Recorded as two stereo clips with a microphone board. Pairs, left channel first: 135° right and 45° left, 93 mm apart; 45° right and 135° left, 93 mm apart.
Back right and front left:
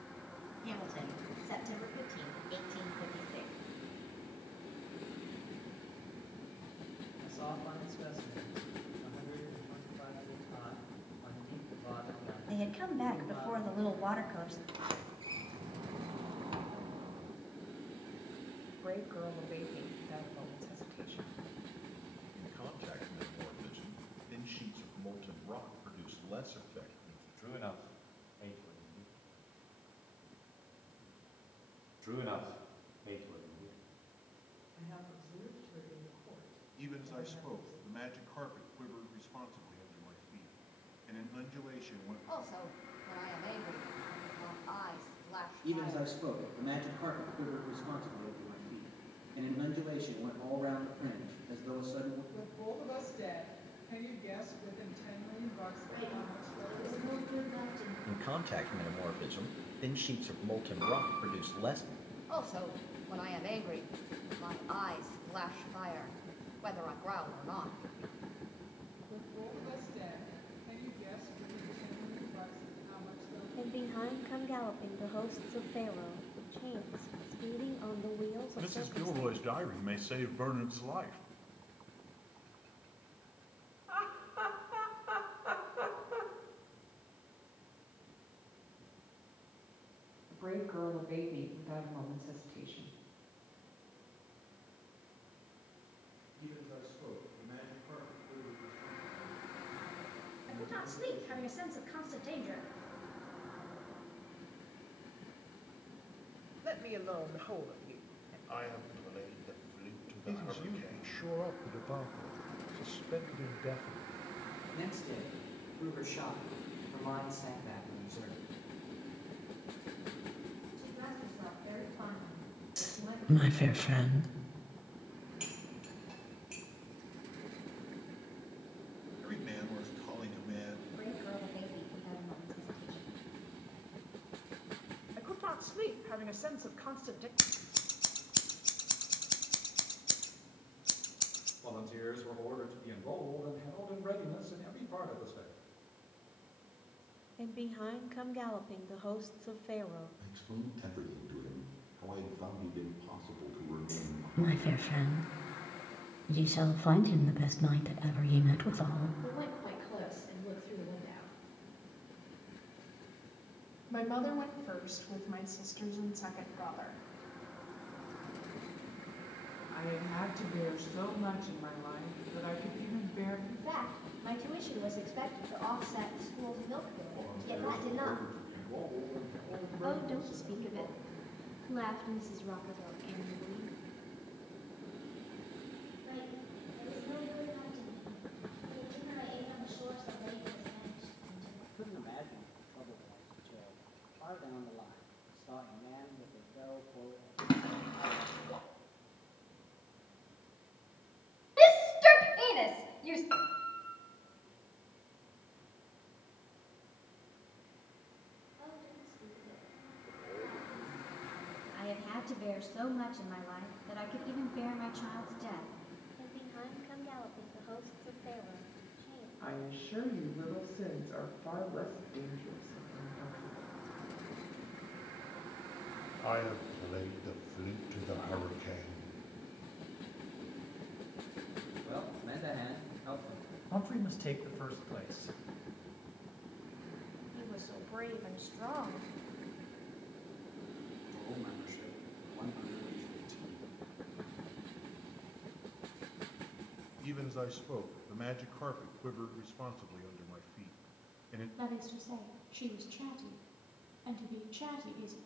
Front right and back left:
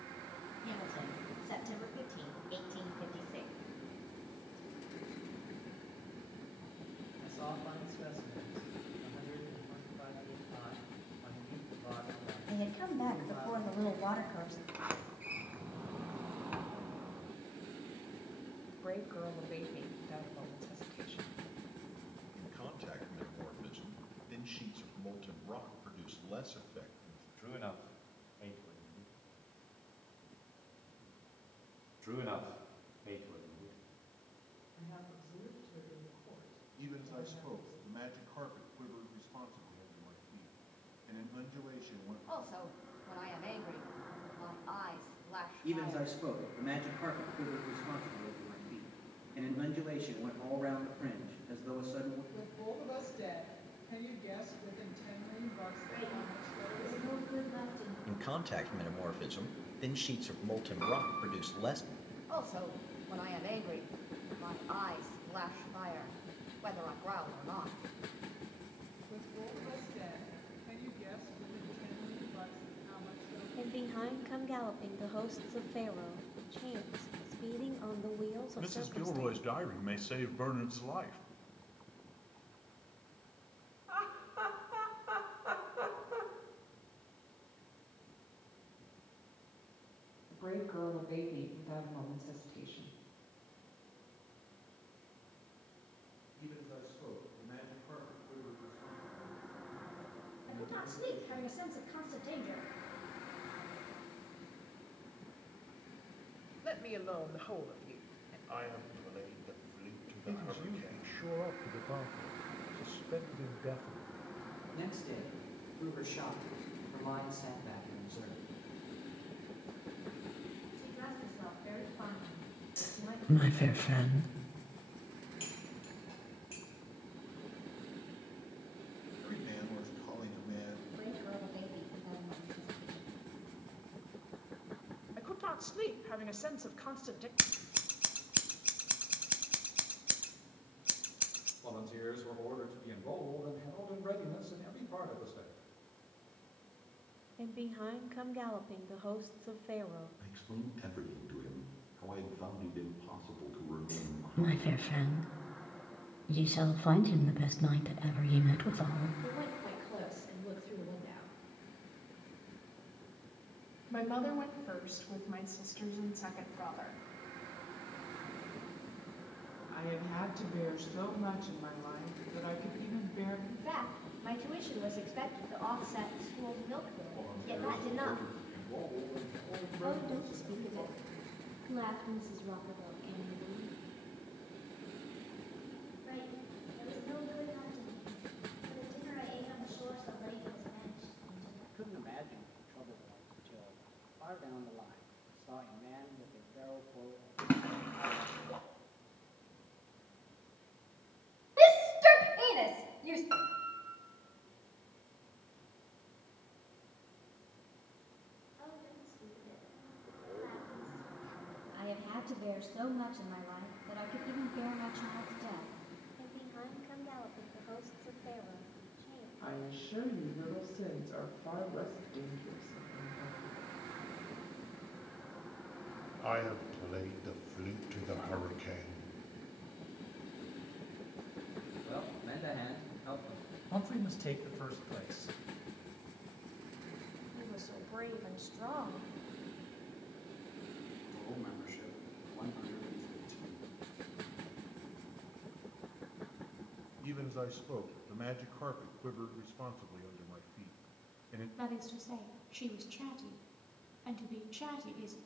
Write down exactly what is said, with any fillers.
Hamilton, September fifteenth, eighteen fifty-six. I saw a fine specimen, one hundred twenty-five feet high, on a deep bottom left. They had come back before the little water course. Brave girl obeyed me without a moment's hesitation. In contact metamorphism, thin sheets of molten rock produce less effect. True enough. Eight would True enough. Eight would I have observed her in court. Even as I spoke, the magic carpet quivered responsively under my feet, and an undulation went. Also, when I am angry, my eyes flash. Even as I spoke, the magic carpet quivered responsively under my feet, and an undulation went all round the fringe, as though a sudden. With both of us dead, can you guess within ten million bucks how much that is? No good, Captain. In contact metamorphism, thin sheets of molten rock produce less. Also, when I am angry, my eyes flash fire, whether I growl or not. With both of us dead, can you guess within ten million bucks how much that is? And behind come galloping the hosts of Pharaoh, with chains speeding on the wheels of Missus Gilroy's diary may save Bernard's life. The brave girl obeyed me without a moment's hesitation. Even as I spoke, the magic carpet quivered responsively. I could not speak, having a sense of constant danger. Let me alone, the whole of you. I am played the flute to the hurricane. You shore up the debacle, suspended indefinitely. Next day, through her shock, her mind sank back and observed. She dressed herself very finely. My fair friend. Every man worth calling a man. Brave girl a baby without a moment's hesitation. I could not sleep, having a sense of constant danger. Volunteers were ordered to be enrolled and held in readiness in every part of the state. And behind come galloping the hosts of Pharaoh. I explained everything to him, how I had found it impossible to remain. My fair friend, ye shall find him the best knight that ever ye met withal. We went quite close and looked through the window. My mother went first with my sisters and second brother. I had had to bear so much in my life that I could even bear. In fact, my tuition was expected to offset the school's milk bill, yet that did not. Oh, don't speak of it, laughed Missus Rockefeller angrily. Right, it was no good hunting me, for the dinner I ate on the shore so late was vanished. I couldn't imagine the trouble was until far down the line I saw a man with a barrel full of. Mister Penis! You. I had had to bear so much in my life that I could even bear my child's death. And behind come galloping the hosts of Pharaoh, chains. I assure you little sins are far less dangerous and uncomfortable. I have played the flute to the hurricane. Well, lend a hand, help them. Humphrey must take the first place. He was so brave and strong. Total membership, one hundred fifteen. Even as I spoke, the magic carpet quivered responsibly under my feet. And it that is to say, she was chatty. And to be chatty is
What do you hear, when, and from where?
0.6 s a woman speaking: 45° right, 2.5 m; by 3.5 s 130° right, 4 m
7.2 s a man speaking: 105° right, 7 m
12.5 s a woman speaking: 35° right, 1.8 m
14.7 s a sliding door: 65° left, 0.7 m
18.7 s a woman speaking: 20° left, 1.4 m
22.4 s a man speaking: 70° left, 1.6 m
27.4 s a man speaking: 105° right, 1.7 m
32.0 s a man speaking: 80° left, 3 m
34.8 s a woman speaking: 35° right, 7 m
36.8 s a man speaking: 140° left, 1.9 m
42.3 s a woman speaking: 115° right, 1.6 m
45.6 s a man speaking: 60° left, 4.5 m
52.3 s a woman speaking: 85° right, 5 m
55.9 s a woman speaking: 20° left, 6 m
58.1 s a man speaking: 50° left, 0.9 m
60.8 s a piano: 20° left, 8 m
62.3 s a woman speaking: 115° left, 1.3 m
69.1 s a woman speaking: 65° left, 2.5 m
73.6 s a woman speaking: 130° right, 0.9 m
78.6 s a man speaking: 5° left, 0.9 m
83.9 s laughter: 95° left, 1.9 m
90.3 s a woman speaking: 15° right, 3 m
96.4 s a man speaking: 10° left, 6 m
100.5 s a woman speaking: 40° right, 4 m
106.6 s a woman speaking: 15° left, 1.0 m
108.5 s a man speaking: 175° left, 1.6 m
110.3 s a man speaking: 155° left, 0.9 m
114.7 s a man speaking: 80° right, 7 m
120.8 s a woman speaking: 10° left, 6 m
122.8 s a woman speaking: 35° right, 1.1 m
125.4 s cutlery clinking: 35° right, 4 m
129.2 s a man speaking: 40° right, 2 m
130.9 s a woman speaking: 170° left, 3.5 m
135.2 s a woman speaking: 25° left, 0.9 m
137.4 s scissors: 155° right, 0.6 m
141.6 s a man speaking: 85° right, 4.5 m
147.4 s a woman speaking: 165° left, 0.9 m
150.2 s a man speaking: 25° left, 4 m
153.9 s a woman speaking: 95° right, 1.0 m
159.2 s a woman speaking: 95° right, 5 m
163.9 s a woman speaking: 100° right, 2 m
169.7 s a woman speaking: 85° right, 3.5 m
173.5 s a woman speaking: 65° left, 1.9 m
177.1 s a man speaking: 20° left, 5 m
179.8 s a woman speaking: 140° left, 3.5 m
186.1 s a woman speaking: 5° left, 9.5 m
191.6 s a man speaking: 155° right, 3.5 m
197.4 s a splash: 110° right, 1.4 m
201.6 s a shout: 155° left, 1.3 m
203.3 s a piano: 160° left, 1.6 m
208.6 s a woman speaking: 15° left, 5 m
210.0 s a man speaking: 160° left, 5 m
211.7 s a woman speaking: 135° left, 3.5 m
216.2 s a woman speaking: 80° right, 1.3 m
219.4 s a woman speaking: 70° right, 4 m
226.2 s a man speaking: 130° right, 1.1 m
231.8 s a man speaking: straight ahead, 3.5 m
233.7 s a man speaking: 80° right, 1.7 m
237.3 s a woman speaking: 105° left, 1.3 m
241.1 s a man speaking: 10° left, 2.5 m
247.0 s a man speaking: 120° left, 0.9 m
251.6 s a woman speaking: 50° left, 3 m